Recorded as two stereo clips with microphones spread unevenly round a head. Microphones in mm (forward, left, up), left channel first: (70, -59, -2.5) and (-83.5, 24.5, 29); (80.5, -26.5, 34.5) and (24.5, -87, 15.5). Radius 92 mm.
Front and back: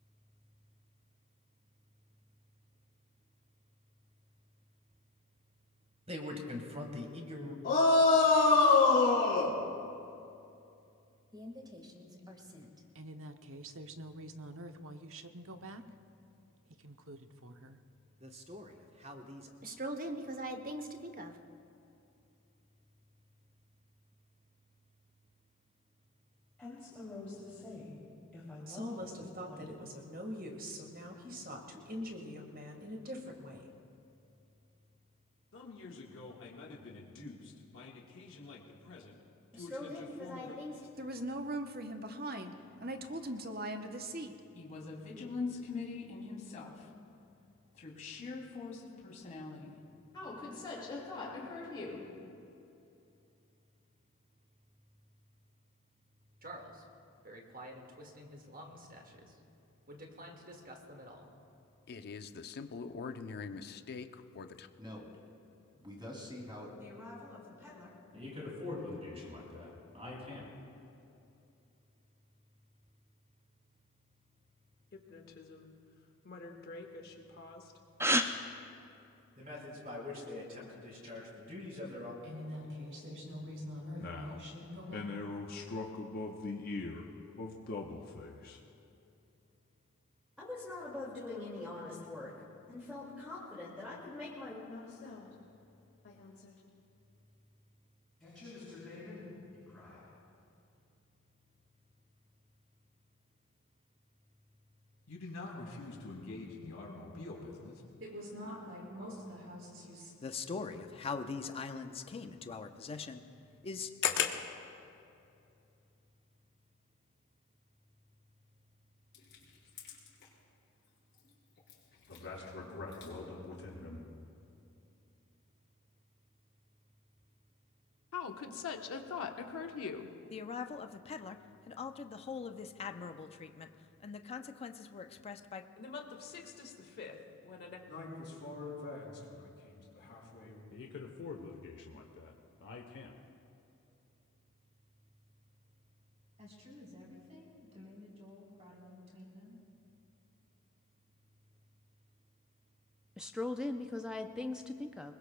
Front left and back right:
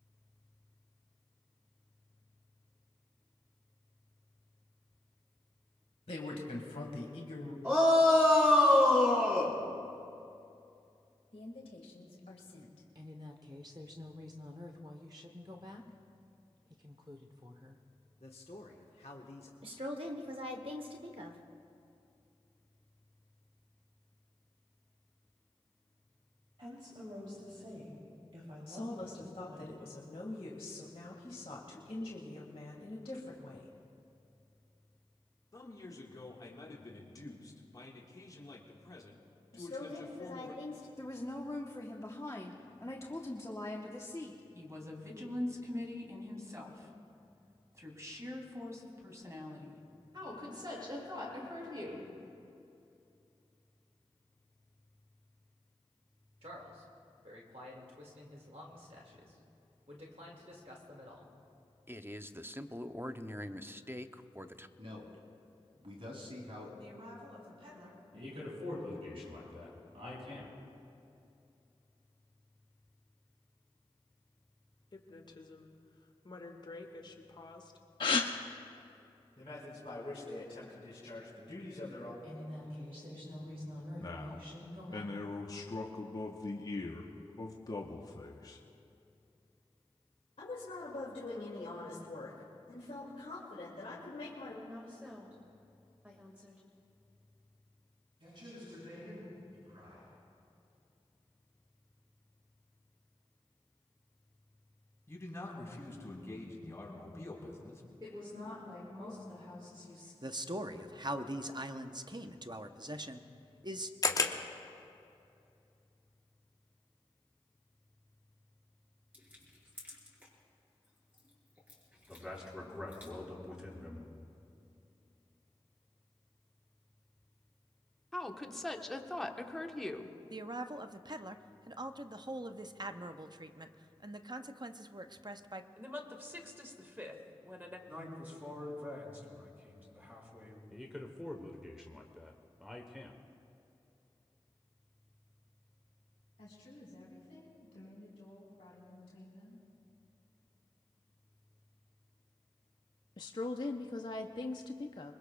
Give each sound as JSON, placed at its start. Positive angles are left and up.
{"t": 6.1, "sound": "a man speaking", "azimuth_deg": 90, "distance_m": 1.7}
{"t": 7.6, "sound": "a shout", "azimuth_deg": -70, "distance_m": 4.5}
{"t": 11.3, "sound": "a woman speaking", "azimuth_deg": 80, "distance_m": 1.8}
{"t": 12.9, "sound": "a woman speaking", "azimuth_deg": 170, "distance_m": 0.8}
{"t": 18.2, "sound": "a man speaking", "azimuth_deg": 95, "distance_m": 1.2}
{"t": 19.6, "sound": "a woman speaking", "azimuth_deg": -165, "distance_m": 1.1}
{"t": 26.6, "sound": "a woman speaking", "azimuth_deg": -110, "distance_m": 3.0}
{"t": 28.7, "sound": "a woman speaking", "azimuth_deg": 105, "distance_m": 1.9}
{"t": 35.5, "sound": "a man speaking", "azimuth_deg": 5, "distance_m": 1.7}
{"t": 39.5, "sound": "a woman speaking", "azimuth_deg": 65, "distance_m": 2.5}
{"t": 41.0, "sound": "a woman speaking", "azimuth_deg": 115, "distance_m": 0.9}
{"t": 44.5, "sound": "a woman speaking", "azimuth_deg": -80, "distance_m": 3.0}
{"t": 50.1, "sound": "a woman speaking", "azimuth_deg": -95, "distance_m": 7.0}
{"t": 56.4, "sound": "a man speaking", "azimuth_deg": -170, "distance_m": 2.0}
{"t": 61.9, "sound": "a man speaking", "azimuth_deg": -65, "distance_m": 0.8}
{"t": 64.8, "sound": "a man speaking", "azimuth_deg": -140, "distance_m": 3.5}
{"t": 66.8, "sound": "a woman speaking", "azimuth_deg": -130, "distance_m": 5.5}
{"t": 68.1, "sound": "a man speaking", "azimuth_deg": -150, "distance_m": 6.5}
{"t": 74.9, "sound": "a woman speaking", "azimuth_deg": 15, "distance_m": 1.8}
{"t": 78.0, "sound": "a gasp", "azimuth_deg": 80, "distance_m": 0.5}
{"t": 79.4, "sound": "a man speaking", "azimuth_deg": 100, "distance_m": 4.5}
{"t": 82.2, "sound": "a woman speaking", "azimuth_deg": 170, "distance_m": 6.0}
{"t": 84.0, "sound": "a man speaking", "azimuth_deg": 20, "distance_m": 1.0}
{"t": 90.4, "sound": "a woman speaking", "azimuth_deg": 65, "distance_m": 2.5}
{"t": 94.7, "sound": "a woman speaking", "azimuth_deg": -60, "distance_m": 2.0}
{"t": 98.2, "sound": "a man speaking", "azimuth_deg": -115, "distance_m": 7.0}
{"t": 105.1, "sound": "a man speaking", "azimuth_deg": -10, "distance_m": 4.5}
{"t": 108.0, "sound": "a woman speaking", "azimuth_deg": 165, "distance_m": 6.5}
{"t": 110.2, "sound": "a man speaking", "azimuth_deg": -90, "distance_m": 0.9}
{"t": 114.0, "sound": "a camera shutter", "azimuth_deg": 5, "distance_m": 1.1}
{"t": 119.1, "sound": "crushing", "azimuth_deg": -60, "distance_m": 5.0}
{"t": 122.1, "sound": "a man speaking", "azimuth_deg": -50, "distance_m": 5.0}
{"t": 128.1, "sound": "a woman speaking", "azimuth_deg": -40, "distance_m": 1.2}
{"t": 130.3, "sound": "a woman speaking", "azimuth_deg": -90, "distance_m": 0.7}
{"t": 135.8, "sound": "a woman speaking", "azimuth_deg": -65, "distance_m": 2.0}
{"t": 137.9, "sound": "a man speaking", "azimuth_deg": -65, "distance_m": 6.0}
{"t": 140.7, "sound": "a man speaking", "azimuth_deg": -50, "distance_m": 1.2}
{"t": 146.4, "sound": "a woman speaking", "azimuth_deg": 90, "distance_m": 4.0}
{"t": 153.2, "sound": "a woman speaking", "azimuth_deg": 70, "distance_m": 0.6}